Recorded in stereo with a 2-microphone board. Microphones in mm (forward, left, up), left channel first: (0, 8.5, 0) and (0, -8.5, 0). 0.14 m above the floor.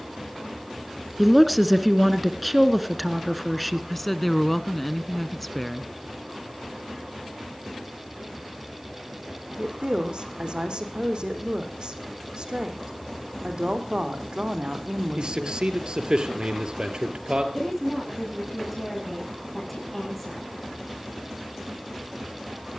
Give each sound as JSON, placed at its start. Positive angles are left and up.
{"t": 1.2, "sound": "a woman speaking", "side_deg": -5, "distance_m": 1.9}
{"t": 3.9, "sound": "a woman speaking", "side_deg": 5, "distance_m": 1.1}
{"t": 9.6, "sound": "a woman speaking", "side_deg": -55, "distance_m": 5.5}
{"t": 15.2, "sound": "a man speaking", "side_deg": -55, "distance_m": 3.0}
{"t": 17.5, "sound": "a woman speaking", "side_deg": -5, "distance_m": 9.5}